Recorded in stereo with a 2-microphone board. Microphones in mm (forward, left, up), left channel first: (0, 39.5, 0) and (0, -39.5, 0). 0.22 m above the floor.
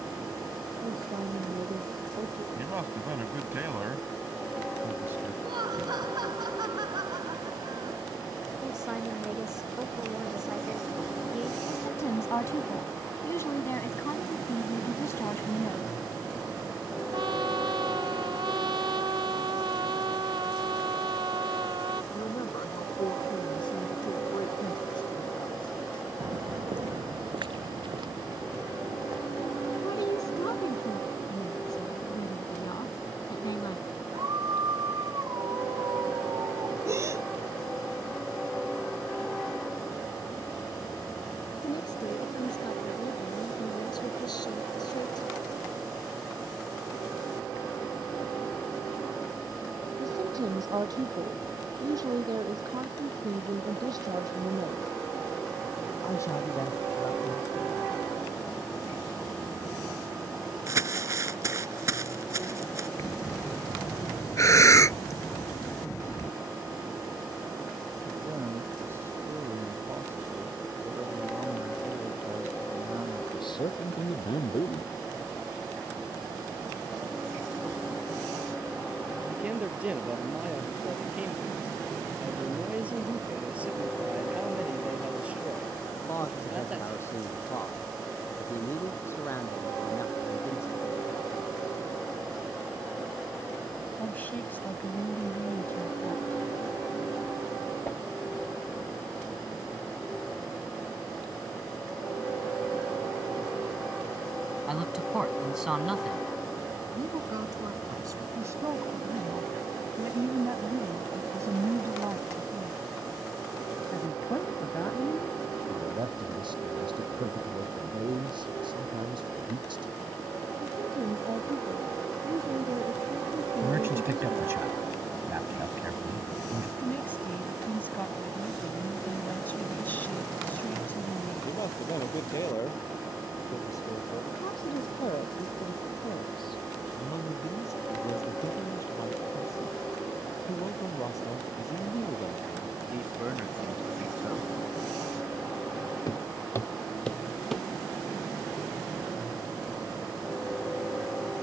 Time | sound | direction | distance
0.8 | a woman speaking | 55° right (ahead or behind) | ?
2.5 | a man speaking | 30° right (ahead or behind) | ?
5.4 | laughter | 65° right (ahead or behind) | ?
8.6 | a woman speaking | 5° right (ahead or behind) | ?
11.7 | a woman speaking | 35° left (ahead or behind) | ?
17.1 | a trumpet | 65° right (ahead or behind) | ?
22.1 | a woman speaking | 70° left (ahead or behind) | ?
26.2 | footsteps | 65° right (ahead or behind) | ?
29.8 | a woman speaking | 60° left (ahead or behind) | ?
34.1 | a scream | 55° right (ahead or behind) | ?
36.9 | a gasp | 35° right (ahead or behind) | ?
41.6 | a woman speaking | 60° left (ahead or behind) | ?
50.0 | a woman speaking | 50° right (ahead or behind) | ?
56.0 | a man speaking | 35° left (ahead or behind) | ?
60.7 | crumpling | 40° right (ahead or behind) | ?
63.0 | breathing | 40° left (ahead or behind) | ?
68.0 | a man speaking | 30° right (ahead or behind) | ?
73.3 | a man speaking | 70° left (ahead or behind) | ?
79.2 | a man speaking | 20° right (ahead or behind) | ?
86.0 | a man speaking | 30° left (ahead or behind) | ?
94.0 | a woman speaking | 25° left (ahead or behind) | ?
97.8 | a whoosh | 25° left (ahead or behind) | ?
104.7 | a man speaking | 10° right (ahead or behind) | ?
106.9 | a woman speaking | 50° right (ahead or behind) | ?
108.3 | a woman speaking | 35° right (ahead or behind) | ?
113.9 | a woman speaking | 30° left (ahead or behind) | ?
115.7 | a man speaking | 80° right | ?
120.6 | a woman speaking | 50° right (ahead or behind) | ?
123.6 | a man speaking | 30° right (ahead or behind) | ?
126.8 | a woman speaking | 25° left (ahead or behind) | ?
131.4 | a man speaking | 45° left (ahead or behind) | ?
134.3 | a woman speaking | 80° left | ?
136.9 | a man speaking | 40° left (ahead or behind) | ?
142.9 | a man speaking | 20° right (ahead or behind) | ?
146.1 | footsteps | 55° left (ahead or behind) | ?